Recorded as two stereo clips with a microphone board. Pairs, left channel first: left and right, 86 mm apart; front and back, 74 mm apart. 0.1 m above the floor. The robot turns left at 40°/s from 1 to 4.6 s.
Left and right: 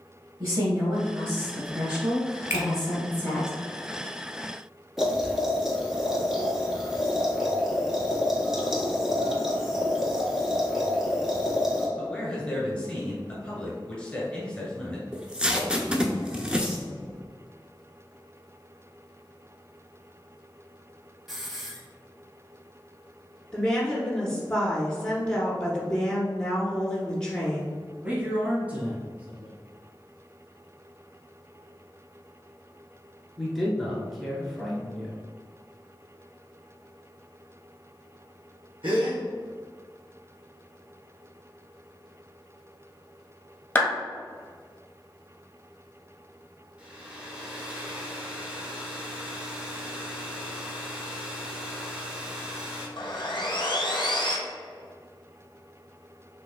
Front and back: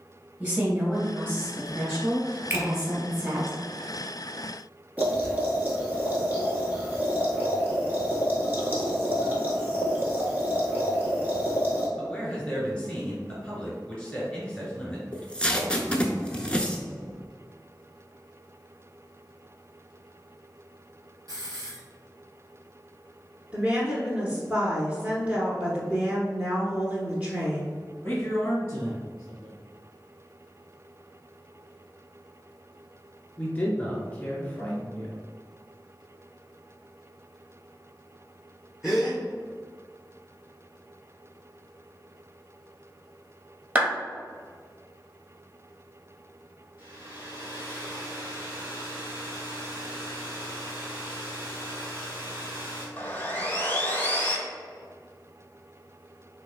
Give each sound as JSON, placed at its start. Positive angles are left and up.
{"t": 0.4, "sound": "a woman speaking", "azimuth_deg": -110, "distance_m": 1.3}
{"t": 2.5, "sound": "a finger snap", "azimuth_deg": -130, "distance_m": 1.7}
{"t": 5.0, "sound": "boiling", "azimuth_deg": -170, "distance_m": 1.0}
{"t": 12.0, "sound": "a man speaking", "azimuth_deg": 40, "distance_m": 1.1}
{"t": 15.1, "sound": "tape being pulled", "azimuth_deg": -35, "distance_m": 0.5}
{"t": 21.3, "sound": "a hiss", "azimuth_deg": 180, "distance_m": 1.0}
{"t": 23.5, "sound": "a woman speaking", "azimuth_deg": 145, "distance_m": 1.1}
{"t": 28.0, "sound": "a man speaking", "azimuth_deg": -55, "distance_m": 1.3}
{"t": 33.4, "sound": "a man speaking", "azimuth_deg": 5, "distance_m": 1.1}
{"t": 38.8, "sound": "a gasp", "azimuth_deg": -95, "distance_m": 1.0}
{"t": 43.8, "sound": "a clap", "azimuth_deg": 130, "distance_m": 1.2}
{"t": 46.8, "sound": "a hair dryer", "azimuth_deg": -150, "distance_m": 1.4}
{"t": 53.0, "sound": "sawing", "azimuth_deg": 65, "distance_m": 0.8}